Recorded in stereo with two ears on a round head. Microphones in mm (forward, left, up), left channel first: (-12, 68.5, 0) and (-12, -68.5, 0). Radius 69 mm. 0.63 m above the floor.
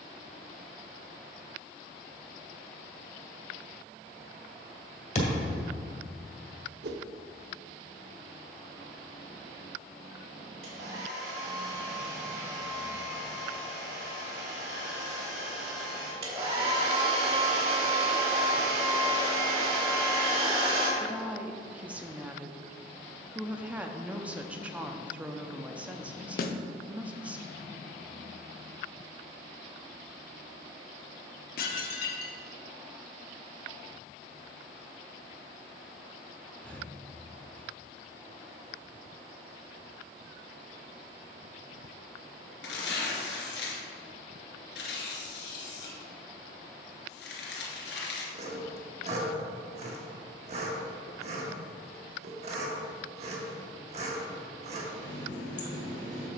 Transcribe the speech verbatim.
Who have had no such charm thrown over my senses, must be certain.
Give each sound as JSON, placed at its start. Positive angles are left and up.
{"t": 5.2, "sound": "a thud", "side_deg": 40, "distance_m": 1.4}
{"t": 6.8, "sound": "a whoosh", "side_deg": -75, "distance_m": 0.6}
{"t": 10.6, "sound": "a hair dryer", "side_deg": -70, "distance_m": 2.5}
{"t": 16.2, "sound": "a hair dryer", "side_deg": -40, "distance_m": 1.5}
{"t": 21.0, "sound": "a woman speaking", "side_deg": -10, "distance_m": 0.5}
{"t": 26.4, "sound": "a snare drum", "side_deg": 65, "distance_m": 0.6}
{"t": 31.6, "sound": "dishes clattering", "side_deg": 60, "distance_m": 0.9}
{"t": 36.6, "sound": "breathing", "side_deg": 10, "distance_m": 0.7}
{"t": 42.6, "sound": "tearing paper", "side_deg": 75, "distance_m": 1.8}
{"t": 48.4, "sound": "sawing", "side_deg": -40, "distance_m": 1.0}
{"t": 55.0, "sound": "a running tap", "side_deg": 80, "distance_m": 1.7}